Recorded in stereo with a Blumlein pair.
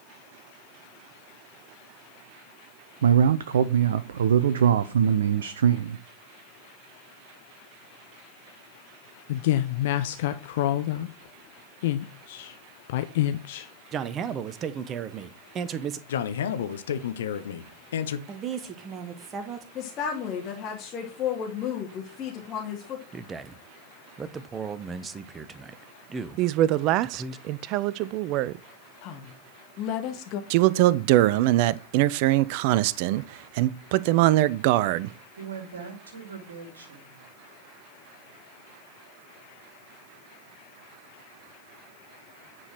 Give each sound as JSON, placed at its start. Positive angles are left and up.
{"t": 3.0, "sound": "a man speaking", "azimuth_deg": -65, "distance_m": 0.6}
{"t": 9.3, "sound": "a woman speaking", "azimuth_deg": 55, "distance_m": 0.6}
{"t": 13.9, "sound": "a man speaking", "azimuth_deg": -30, "distance_m": 1.0}
{"t": 16.1, "sound": "a man speaking", "azimuth_deg": 60, "distance_m": 1.0}
{"t": 18.3, "sound": "a woman speaking", "azimuth_deg": -25, "distance_m": 1.8}
{"t": 19.8, "sound": "a woman speaking", "azimuth_deg": 30, "distance_m": 2.5}
{"t": 23.1, "sound": "a man speaking", "azimuth_deg": -15, "distance_m": 0.9}
{"t": 26.4, "sound": "a woman speaking", "azimuth_deg": -40, "distance_m": 0.5}
{"t": 29.0, "sound": "a woman speaking", "azimuth_deg": 40, "distance_m": 1.6}
{"t": 30.5, "sound": "a man speaking", "azimuth_deg": -50, "distance_m": 0.6}
{"t": 35.4, "sound": "a woman speaking", "azimuth_deg": -65, "distance_m": 3.0}